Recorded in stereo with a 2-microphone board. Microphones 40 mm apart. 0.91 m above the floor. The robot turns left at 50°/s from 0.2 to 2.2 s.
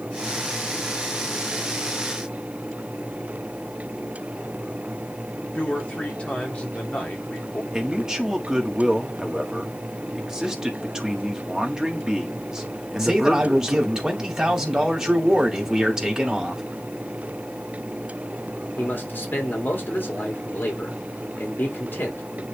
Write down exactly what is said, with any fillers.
Two or three times in the night. A mutual goodwill, however, existed between these wandering beings. And say that I will give twenty thousand dollars reward if we are taken off. He must spend the most of his life in labor and be content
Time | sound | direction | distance
5.5 | a man speaking | 30° left (ahead or behind) | 2.5 m
7.7 | a man speaking | 15° right (ahead or behind) | 1.7 m
13.0 | a man speaking | 15° right (ahead or behind) | 2.5 m
18.8 | a man speaking | 50° left (ahead or behind) | 2.5 m